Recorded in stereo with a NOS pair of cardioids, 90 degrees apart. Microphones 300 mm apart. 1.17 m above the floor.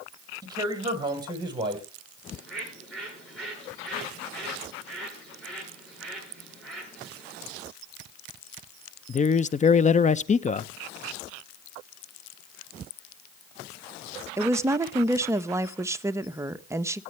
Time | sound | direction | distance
0.4 | a man speaking | 15° right | 4.5 m
2.3 | a bird | straight ahead | 9.5 m
9.1 | a man speaking | 25° left | 0.7 m
14.4 | a woman speaking | 10° right | 0.8 m